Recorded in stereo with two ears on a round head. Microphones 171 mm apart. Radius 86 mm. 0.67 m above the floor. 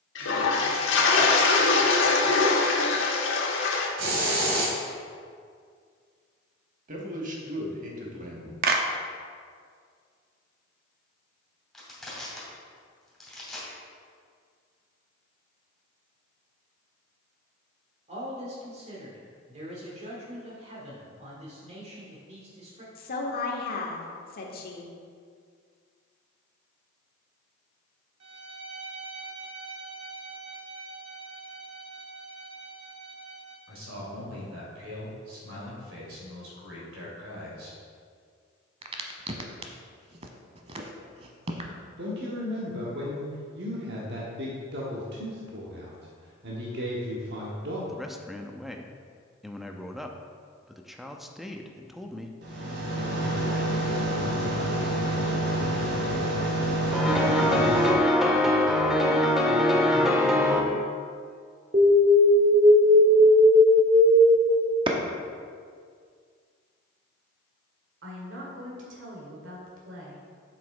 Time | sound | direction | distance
0.1 | a toilet flushing | 70° left (ahead or behind) | 1.2 m
4.0 | a hiss | 75° right (ahead or behind) | 2.0 m
6.9 | a man speaking | 45° right (ahead or behind) | 1.4 m
8.6 | a clap | 50° right (ahead or behind) | 0.7 m
11.7 | crushing | centre (ahead or behind) | 2.5 m
18.1 | a man speaking | 35° right (ahead or behind) | 2.5 m
22.9 | a woman speaking | 50° left (ahead or behind) | 1.5 m
28.2 | a violin | 60° right (ahead or behind) | 0.9 m
33.7 | a man speaking | 75° right (ahead or behind) | 3 m
38.8 | a crack | 30° right (ahead or behind) | 0.7 m
42.0 | a man speaking | 60° right (ahead or behind) | 1.2 m
47.9 | a man speaking | centre (ahead or behind) | 0.5 m
52.4 | a rattle | 55° right (ahead or behind) | 1.5 m
56.9 | a piano | centre (ahead or behind) | 1.0 m
61.7 | an alarm | 35° right (ahead or behind) | 1.7 m
64.9 | a clap | 25° right (ahead or behind) | 0.8 m
68.0 | a woman speaking | 70° right (ahead or behind) | 2 m